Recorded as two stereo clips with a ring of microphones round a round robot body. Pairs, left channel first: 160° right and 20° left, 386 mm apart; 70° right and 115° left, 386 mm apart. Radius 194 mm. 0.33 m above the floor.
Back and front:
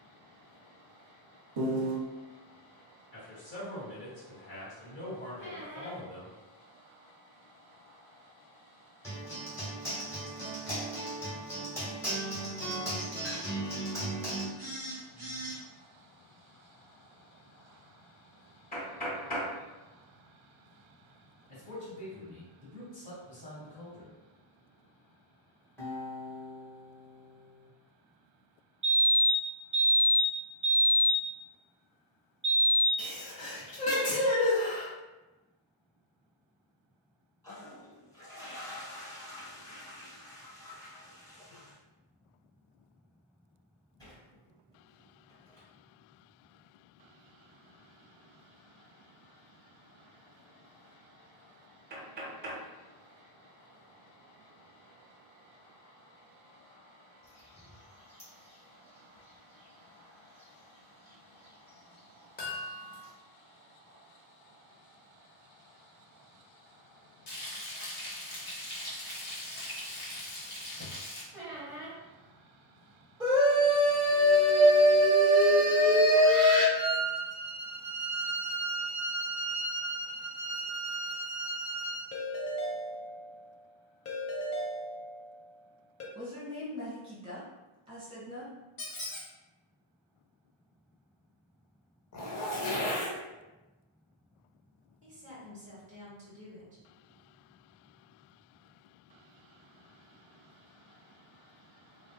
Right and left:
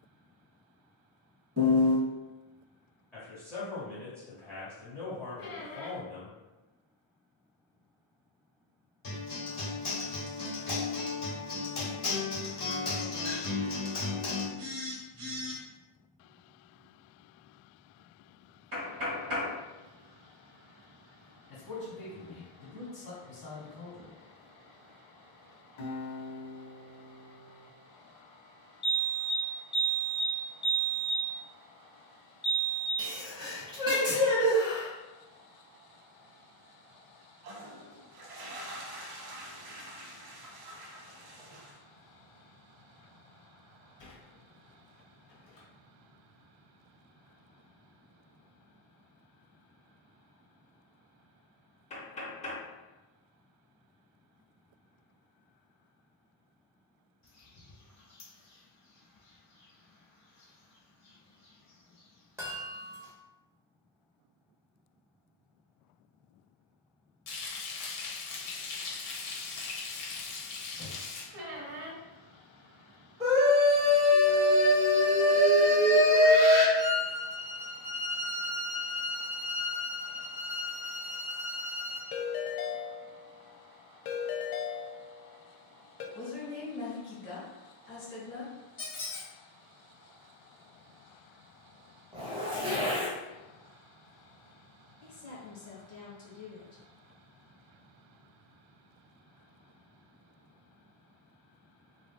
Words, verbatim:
After several minutes had passed and no harm had befallen them, as fortune favored me, the brute slept beside the cauldron. Was her name Marikita? Asked Edna. He sat himself down to do it.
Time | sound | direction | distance
1.6 | a piano | 50° left | 0.8 m
3.1 | a man speaking | 150° right | 1.3 m
5.4 | a squeak | 105° right | 1.1 m
9.0 | a guitar | 75° right | 1.8 m
14.6 | a phone buzzing | 85° left | 1.1 m
18.7 | knocking | 145° left | 1.1 m
21.5 | a man speaking | 95° right | 1.9 m
25.8 | a guitar | 75° right | 0.9 m
28.8 | a fire alarm | 15° right | 1.8 m
33.0 | a sneeze | 175° left | 1.0 m
37.4 | a toilet flushing | 120° left | 0.6 m
44.0 | a sliding door | 75° right | 1.6 m
51.9 | knocking | 15° right | 0.6 m
57.2 | a bird | 90° right | 1.7 m
62.4 | a chime | 175° right | 0.8 m
67.3 | frying | 95° right | 0.9 m
71.3 | a squeak | 105° left | 0.7 m
73.2 | a scream | 80° left | 0.9 m
76.8 | a violin | 65° right | 1.6 m
82.1 | a ringtone | 105° right | 0.5 m
86.2 | a woman speaking | 40° right | 1.3 m
88.8 | a squeak | 125° right | 1.4 m
92.1 | a zipper | 175° right | 0.6 m
95.0 | a woman speaking | 25° right | 1.1 m